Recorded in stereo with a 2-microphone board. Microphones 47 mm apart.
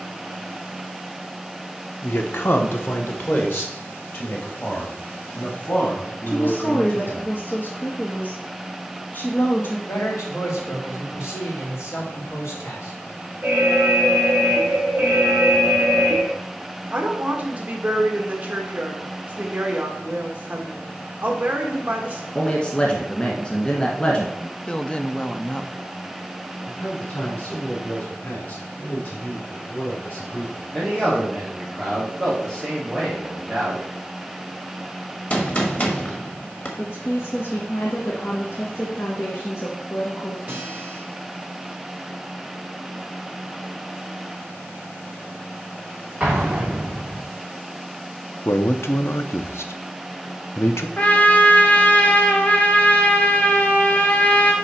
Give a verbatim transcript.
We had come to find a place to make a farm. And a farm we were sorry that he was so scrupulous. She longed to... Frederick's voice broke as we proceeded in his self-imposed task. I don't want him to be buried in the churchyard, Saint Ariok wailed suddenly. I'll bury him by the... Only its legend remains, and in that legend... filled in well enough. I've heard the time sooner or later passed, only to you the world disapproval. Any other man in the crowd felt the same way, no doubt. Its peace was rehanded upon the tested foundations of political... So I went to an archivist, and he tried...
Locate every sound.
2.0 s a man speaking: 55° left (ahead or behind), 0.8 m; by 7.3 s 40° left (ahead or behind), 3.5 m
6.3 s a woman speaking: 45° left (ahead or behind), 1.8 m
9.9 s a man speaking: 75° left (ahead or behind), 2.5 m
13.4 s an alarm: 50° right (ahead or behind), 2.5 m
16.9 s a woman speaking: 30° right (ahead or behind), 1.5 m
22.4 s a man speaking: 25° left (ahead or behind), 1.3 m
24.4 s a woman speaking: 20° left (ahead or behind), 0.6 m
26.7 s a man speaking: 45° left (ahead or behind), 3.5 m
30.7 s a man speaking: centre (ahead or behind), 1.8 m
35.3 s a gunshot: 35° left (ahead or behind), 1.2 m
36.8 s a woman speaking: 60° left (ahead or behind), 1.2 m
40.5 s a guitar: 35° right (ahead or behind), 3 m
46.2 s an explosion: 20° right (ahead or behind), 2.5 m
48.5 s a man speaking: 65° left (ahead or behind), 0.7 m
51.0 s a trumpet: 30° left (ahead or behind), 0.9 m